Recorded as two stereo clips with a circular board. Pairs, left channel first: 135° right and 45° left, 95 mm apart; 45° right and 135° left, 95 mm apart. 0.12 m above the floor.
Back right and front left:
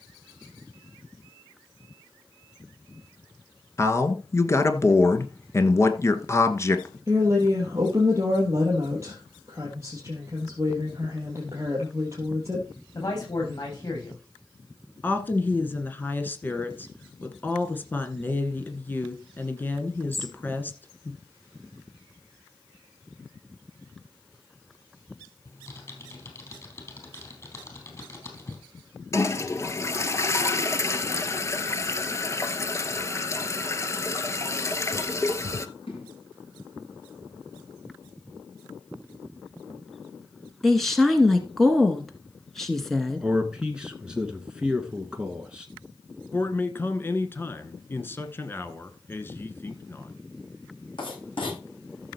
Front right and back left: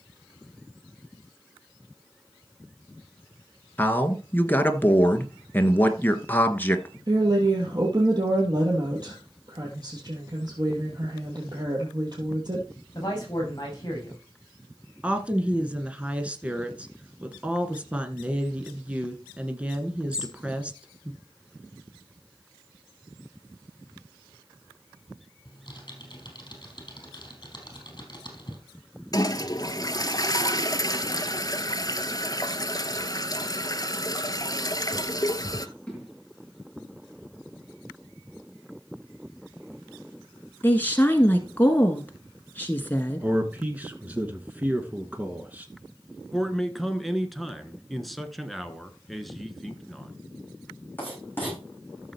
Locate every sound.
3.8 s a man speaking: 100° right, 1.3 m
7.1 s a woman speaking: 100° left, 2.5 m
12.9 s a man speaking: 95° right, 7 m
15.0 s a woman speaking: 170° right, 1.5 m
20.1 s a bird: 140° left, 0.7 m
25.4 s typing on a keyboard: 80° right, 3.5 m
29.1 s a toilet flushing: 85° right, 0.8 m
35.9 s an explosion: 120° right, 10 m
40.6 s a woman speaking: 50° right, 1.1 m
43.2 s a man speaking: 105° left, 1.3 m
46.3 s a man speaking: 135° right, 1.2 m
51.0 s writing: 115° right, 9 m